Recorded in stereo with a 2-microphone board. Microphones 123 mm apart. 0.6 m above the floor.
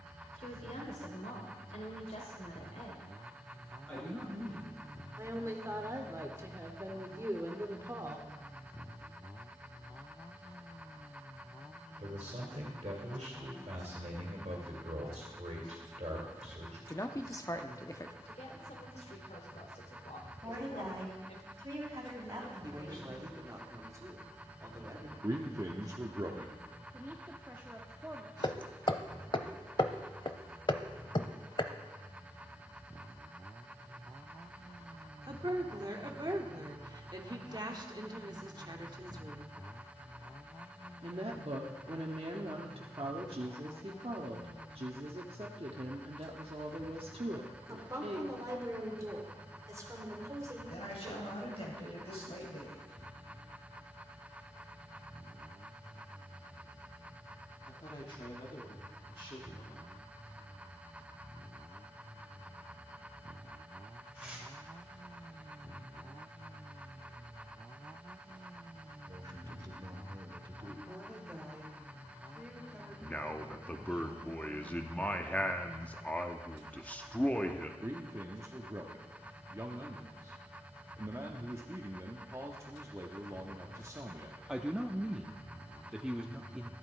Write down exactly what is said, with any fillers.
He was the youngest of them all, and only just another head. I do not know him. I only thought I'd like to have been with you and little Paul. There was something devilishly fascinating about the girl's great, dark surgery. Do not be disheartened if it... To get some of the streetcars about six o'clock. Morning, Daddy. Three hundred eleven. You wonder why we could not come too, although everyone... Green things were growing. Beneath the pressure of hormones. A burglar, a burglar. And he dashed into Missus Chatterton's room. In that book, when a man wanted to follow Jesus, he followed. Jesus accepted him, and that was all there was to it. A bump on the library door, as from an opposing... Then I shall not attempt it at this late day. I thought I'd try another one. It should be on. Now that the bird boy is in my hands, I will destroy him. Green things were growing, young onions, and the man who was weeding them paused from his labor long enough to Sonia. I do not mean that he was not in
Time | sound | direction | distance
0.4 | a woman speaking | 65° left (ahead or behind) | 1.9 m
3.9 | a man speaking | 5° left (ahead or behind) | 6.5 m
5.2 | a woman speaking | 20° right (ahead or behind) | 1.3 m
12.0 | a man speaking | 60° right (ahead or behind) | 2 m
16.9 | a man speaking | 25° left (ahead or behind) | 0.7 m
18.2 | a woman speaking | 65° left (ahead or behind) | 2 m
20.4 | a woman speaking | 30° right (ahead or behind) | 3.5 m
22.6 | a man speaking | 25° right (ahead or behind) | 1.8 m
25.2 | a man speaking | 30° right (ahead or behind) | 0.8 m
26.9 | a woman speaking | 15° right (ahead or behind) | 0.7 m
28.4 | hammering | 40° left (ahead or behind) | 0.6 m
35.3 | a woman speaking | 35° right (ahead or behind) | 1.2 m
41.0 | a woman speaking | 50° right (ahead or behind) | 0.9 m
47.7 | a woman speaking | 25° right (ahead or behind) | 2 m
50.7 | a man speaking | 55° left (ahead or behind) | 4 m
57.7 | a man speaking | 40° left (ahead or behind) | 1.4 m
64.2 | tearing paper | 10° right (ahead or behind) | 2 m
69.1 | a man speaking | 35° right (ahead or behind) | 1.7 m
70.9 | a woman speaking | 10° right (ahead or behind) | 1.9 m
73.0 | a man speaking | 15° left (ahead or behind) | 0.8 m
77.8 | a man speaking | 25° right (ahead or behind) | 0.8 m
84.5 | a man speaking | 5° right (ahead or behind) | 0.6 m